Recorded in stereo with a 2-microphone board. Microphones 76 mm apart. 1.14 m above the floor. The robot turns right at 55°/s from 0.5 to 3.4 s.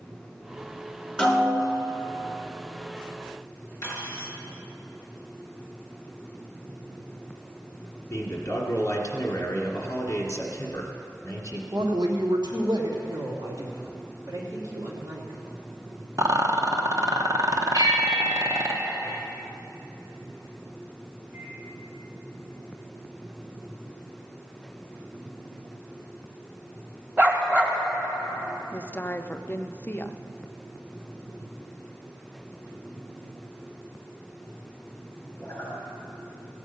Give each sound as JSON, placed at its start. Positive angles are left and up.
{"t": 1.2, "sound": "a snare drum", "azimuth_deg": 175, "distance_m": 5.0}
{"t": 3.8, "sound": "cutlery clinking", "side_deg": 35, "distance_m": 4.0}
{"t": 8.1, "sound": "a man speaking", "side_deg": 45, "distance_m": 2.5}
{"t": 11.7, "sound": "a woman speaking", "side_deg": -60, "distance_m": 1.5}
{"t": 13.1, "sound": "a woman speaking", "side_deg": -45, "distance_m": 2.5}
{"t": 16.2, "sound": "a rattle", "side_deg": -45, "distance_m": 1.3}
{"t": 17.7, "sound": "a bell", "side_deg": -45, "distance_m": 4.0}
{"t": 21.3, "sound": "a microwave", "side_deg": -5, "distance_m": 4.5}
{"t": 27.2, "sound": "a dog barking", "side_deg": -20, "distance_m": 1.9}
{"t": 28.7, "sound": "a woman speaking", "side_deg": 25, "distance_m": 0.5}
{"t": 35.4, "sound": "a zipper", "side_deg": 30, "distance_m": 5.5}